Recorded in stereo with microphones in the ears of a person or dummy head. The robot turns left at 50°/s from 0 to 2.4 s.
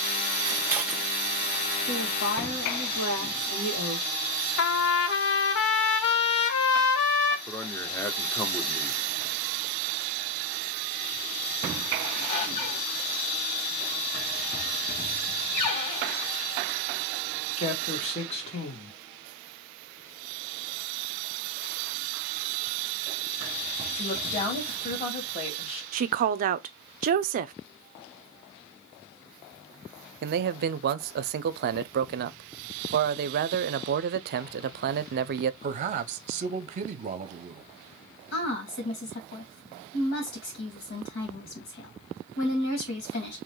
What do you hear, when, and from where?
0.5 s scissors: 25° right (ahead or behind), 1.2 m; by 1.1 s centre (ahead or behind), 1.2 m
1.9 s a woman speaking: 85° left, 2.0 m; by 4.1 s 65° left (ahead or behind), 2.0 m
4.6 s a trumpet: 65° left (ahead or behind), 0.9 m
7.5 s a man speaking: 20° left (ahead or behind), 0.9 m
12.0 s a squeak: 40° left (ahead or behind), 2 m
17.6 s a man speaking: 35° left (ahead or behind), 1.6 m
23.9 s a woman speaking: 35° left (ahead or behind), 2 m
25.9 s a woman speaking: 50° right (ahead or behind), 0.5 m
30.2 s a man speaking: 55° right (ahead or behind), 0.5 m
35.6 s a man speaking: 40° right (ahead or behind), 0.7 m
38.3 s a woman speaking: 60° left (ahead or behind), 2.0 m